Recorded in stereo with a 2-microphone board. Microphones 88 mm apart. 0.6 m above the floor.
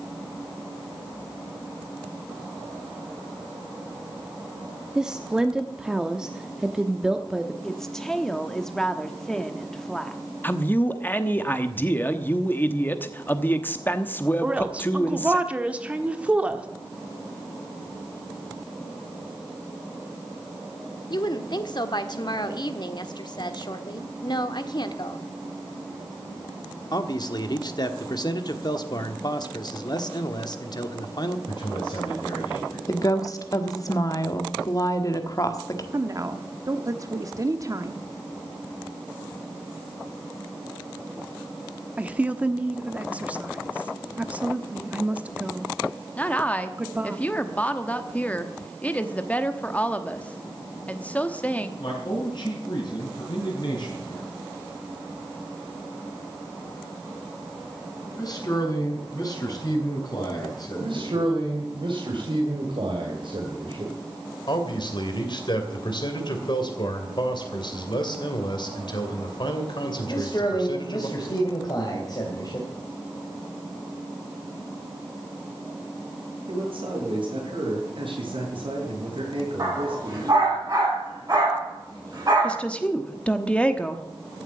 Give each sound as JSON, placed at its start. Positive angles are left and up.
{"t": 5.0, "sound": "a woman speaking", "side_deg": -10, "distance_m": 0.8}
{"t": 7.6, "sound": "a woman speaking", "side_deg": 5, "distance_m": 1.1}
{"t": 10.4, "sound": "a man speaking", "side_deg": 20, "distance_m": 0.9}
{"t": 14.4, "sound": "a woman speaking", "side_deg": -15, "distance_m": 1.3}
{"t": 21.1, "sound": "a woman speaking", "side_deg": 55, "distance_m": 1.2}
{"t": 26.9, "sound": "a man speaking", "side_deg": 50, "distance_m": 1.2}
{"t": 31.5, "sound": "a man speaking", "side_deg": 70, "distance_m": 3.5}
{"t": 32.9, "sound": "a woman speaking", "side_deg": 40, "distance_m": 1.4}
{"t": 35.9, "sound": "a woman speaking", "side_deg": -40, "distance_m": 1.1}
{"t": 42.0, "sound": "a woman speaking", "side_deg": -15, "distance_m": 1.0}
{"t": 46.2, "sound": "a woman speaking", "side_deg": 15, "distance_m": 1.1}
{"t": 51.8, "sound": "a man speaking", "side_deg": 55, "distance_m": 5.0}
{"t": 58.1, "sound": "a man speaking", "side_deg": 45, "distance_m": 5.0}
{"t": 60.8, "sound": "a man speaking", "side_deg": -75, "distance_m": 2.5}
{"t": 64.5, "sound": "a man speaking", "side_deg": 60, "distance_m": 2.5}
{"t": 70.1, "sound": "a man speaking", "side_deg": 50, "distance_m": 2.5}
{"t": 76.5, "sound": "a man speaking", "side_deg": -75, "distance_m": 8.0}
{"t": 79.6, "sound": "a dog barking", "side_deg": -45, "distance_m": 7.0}
{"t": 82.4, "sound": "a woman speaking", "side_deg": 15, "distance_m": 1.2}